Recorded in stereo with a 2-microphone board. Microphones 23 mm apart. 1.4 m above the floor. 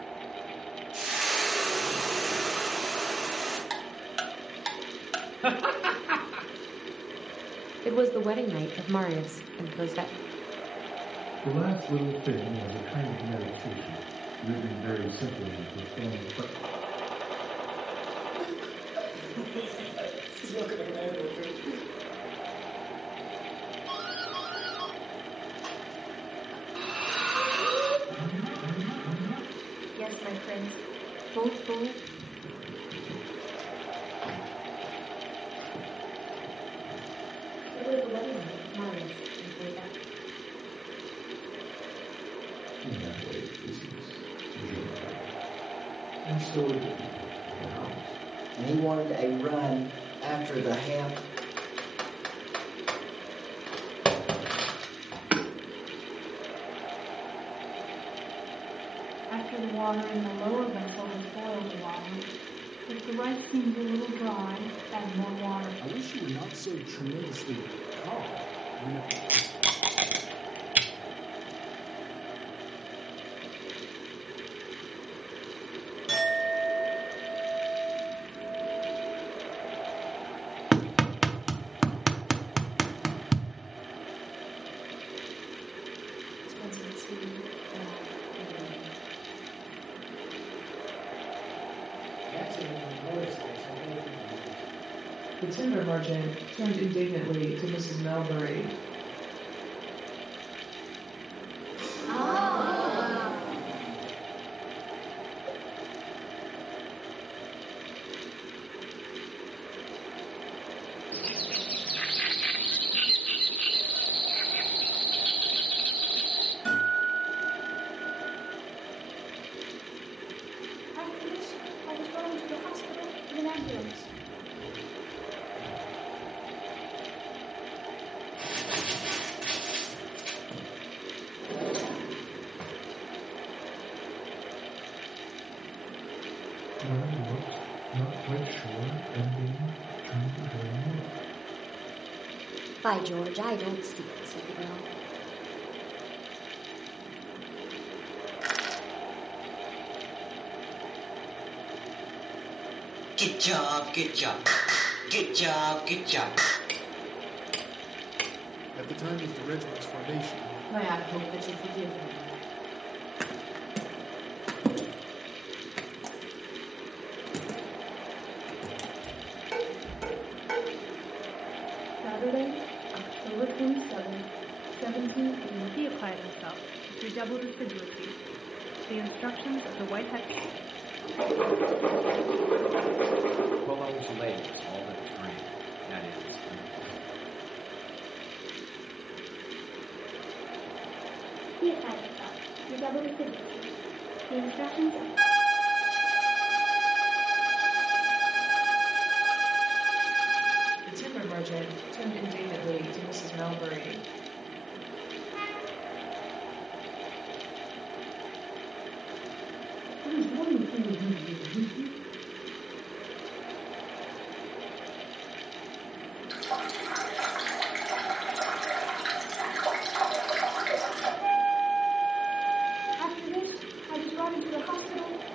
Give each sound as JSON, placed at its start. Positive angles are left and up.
{"t": 0.9, "sound": "frying", "side_deg": -25, "distance_m": 3.5}
{"t": 3.7, "sound": "ticking", "side_deg": -25, "distance_m": 1.2}
{"t": 5.4, "sound": "laughter", "side_deg": -60, "distance_m": 1.0}
{"t": 7.8, "sound": "a woman speaking", "side_deg": 25, "distance_m": 0.6}
{"t": 11.4, "sound": "a man speaking", "side_deg": 80, "distance_m": 2.0}
{"t": 16.5, "sound": "a gunshot", "side_deg": 50, "distance_m": 2.0}
{"t": 18.4, "sound": "laughter", "side_deg": 5, "distance_m": 2.0}
{"t": 23.9, "sound": "a doorbell", "side_deg": -35, "distance_m": 3.5}
{"t": 26.8, "sound": "a splash", "side_deg": -40, "distance_m": 0.9}
{"t": 28.1, "sound": "an alarm", "side_deg": -30, "distance_m": 4.0}
{"t": 30.0, "sound": "a woman speaking", "side_deg": -45, "distance_m": 0.7}
{"t": 32.0, "sound": "footsteps", "side_deg": 10, "distance_m": 3.0}
{"t": 37.7, "sound": "a woman speaking", "side_deg": 75, "distance_m": 1.7}
{"t": 42.8, "sound": "a man speaking", "side_deg": 25, "distance_m": 2.5}
{"t": 48.6, "sound": "a man speaking", "side_deg": 0, "distance_m": 1.5}
{"t": 51.2, "sound": "typing on a keyboard", "side_deg": 40, "distance_m": 0.9}
{"t": 55.3, "sound": "hammering", "side_deg": -60, "distance_m": 0.9}
{"t": 59.3, "sound": "a woman speaking", "side_deg": -80, "distance_m": 1.3}
{"t": 65.8, "sound": "a man speaking", "side_deg": -15, "distance_m": 0.7}
{"t": 69.1, "sound": "tape being pulled", "side_deg": -65, "distance_m": 0.8}
{"t": 76.1, "sound": "a clink", "side_deg": 15, "distance_m": 2.0}
{"t": 80.7, "sound": "hammering", "side_deg": 5, "distance_m": 0.5}
{"t": 86.5, "sound": "a woman speaking", "side_deg": -5, "distance_m": 4.5}
{"t": 92.3, "sound": "a man speaking", "side_deg": -15, "distance_m": 2.5}
{"t": 95.4, "sound": "a woman speaking", "side_deg": -25, "distance_m": 1.1}
{"t": 101.8, "sound": "a gasp", "side_deg": -20, "distance_m": 0.8}
{"t": 105.5, "sound": "a cowbell", "side_deg": -25, "distance_m": 0.7}
{"t": 111.1, "sound": "a bird", "side_deg": 50, "distance_m": 0.5}
{"t": 116.7, "sound": "a guitar", "side_deg": 20, "distance_m": 4.5}
{"t": 121.0, "sound": "a woman speaking", "side_deg": -15, "distance_m": 1.4}
{"t": 123.5, "sound": "breathing", "side_deg": 0, "distance_m": 3.0}
{"t": 128.4, "sound": "crumpling", "side_deg": -50, "distance_m": 1.9}
{"t": 131.4, "sound": "a drawer", "side_deg": 40, "distance_m": 2.0}
{"t": 136.8, "sound": "a man speaking", "side_deg": -65, "distance_m": 1.5}
{"t": 142.8, "sound": "a woman speaking", "side_deg": -30, "distance_m": 0.6}
{"t": 148.4, "sound": "crushing", "side_deg": -5, "distance_m": 1.0}
{"t": 153.2, "sound": "singing", "side_deg": 15, "distance_m": 0.8}
{"t": 156.7, "sound": "hammering", "side_deg": 45, "distance_m": 1.3}
{"t": 158.8, "sound": "a man speaking", "side_deg": -25, "distance_m": 0.6}
{"t": 160.7, "sound": "a woman speaking", "side_deg": 5, "distance_m": 2.0}
{"t": 163.2, "sound": "a thud", "side_deg": 15, "distance_m": 0.8}
{"t": 169.0, "sound": "dishes clattering", "side_deg": 5, "distance_m": 2.5}
{"t": 172.0, "sound": "a woman speaking", "side_deg": -65, "distance_m": 1.2}
{"t": 175.8, "sound": "a woman speaking", "side_deg": 70, "distance_m": 0.5}
{"t": 180.3, "sound": "a whoosh", "side_deg": 80, "distance_m": 2.5}
{"t": 183.7, "sound": "a man speaking", "side_deg": -70, "distance_m": 0.7}
{"t": 186.7, "sound": "a squeak", "side_deg": 50, "distance_m": 2.0}
{"t": 191.6, "sound": "a woman speaking", "side_deg": 50, "distance_m": 3.0}
{"t": 195.2, "sound": "a violin", "side_deg": 15, "distance_m": 0.8}
{"t": 200.9, "sound": "a woman speaking", "side_deg": -20, "distance_m": 1.6}
{"t": 205.3, "sound": "a trumpet", "side_deg": -15, "distance_m": 1.4}
{"t": 210.0, "sound": "a man speaking", "side_deg": -75, "distance_m": 0.9}
{"t": 216.3, "sound": "a running tap", "side_deg": -25, "distance_m": 1.6}
{"t": 221.2, "sound": "a flute", "side_deg": -40, "distance_m": 3.0}
{"t": 223.0, "sound": "a woman speaking", "side_deg": 65, "distance_m": 1.1}